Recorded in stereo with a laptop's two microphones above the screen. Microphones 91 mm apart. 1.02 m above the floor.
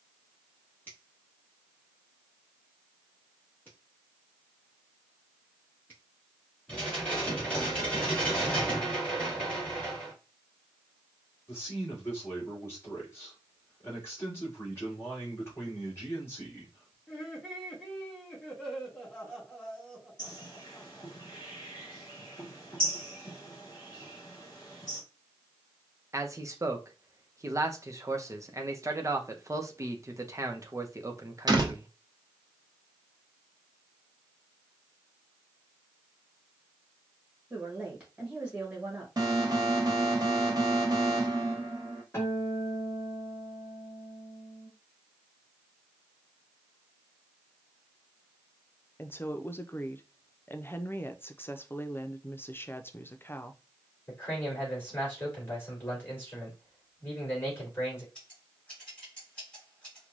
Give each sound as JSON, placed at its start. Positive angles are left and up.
{"t": 0.9, "sound": "a finger snap", "side_deg": 20, "distance_m": 1.5}
{"t": 6.7, "sound": "dishes clattering", "side_deg": 15, "distance_m": 2.5}
{"t": 11.5, "sound": "a man speaking", "side_deg": 30, "distance_m": 2.5}
{"t": 17.1, "sound": "laughter", "side_deg": 10, "distance_m": 1.5}
{"t": 20.2, "sound": "a bird", "side_deg": 45, "distance_m": 3.0}
{"t": 26.1, "sound": "a man speaking", "side_deg": -35, "distance_m": 0.7}
{"t": 31.5, "sound": "a door slam", "side_deg": -45, "distance_m": 1.0}
{"t": 37.5, "sound": "a woman speaking", "side_deg": -10, "distance_m": 1.4}
{"t": 39.2, "sound": "an alarm", "side_deg": -45, "distance_m": 1.3}
{"t": 42.1, "sound": "a guitar", "side_deg": 30, "distance_m": 1.5}
{"t": 49.0, "sound": "a woman speaking", "side_deg": 25, "distance_m": 0.5}
{"t": 54.1, "sound": "a man speaking", "side_deg": 25, "distance_m": 2.5}
{"t": 58.1, "sound": "scissors", "side_deg": 10, "distance_m": 1.7}